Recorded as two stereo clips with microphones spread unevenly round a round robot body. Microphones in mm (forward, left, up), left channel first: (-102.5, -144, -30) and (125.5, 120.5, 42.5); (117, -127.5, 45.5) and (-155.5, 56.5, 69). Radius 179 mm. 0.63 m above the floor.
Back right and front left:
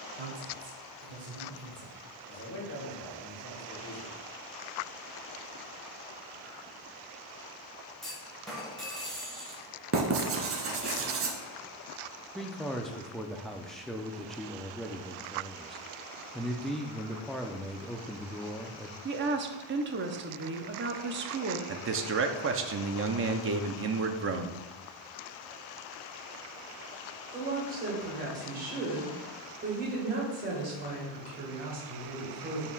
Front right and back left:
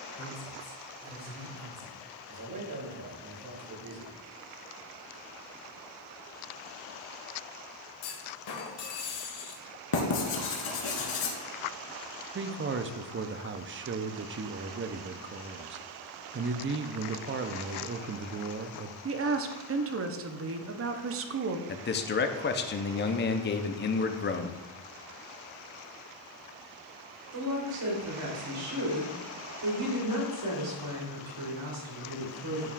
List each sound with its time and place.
0.1 s a woman speaking: 20° left, 1.0 m; by 2.0 s 50° left, 3 m
2.3 s a man speaking: 175° left, 3 m
8.0 s a clunk: 40° right, 1.3 m
9.9 s writing: straight ahead, 1.5 m
12.3 s a man speaking: 165° left, 0.6 m
19.1 s a woman speaking: 110° left, 0.7 m
21.7 s a man speaking: 5° right, 0.6 m
27.3 s a woman speaking: 120° left, 3 m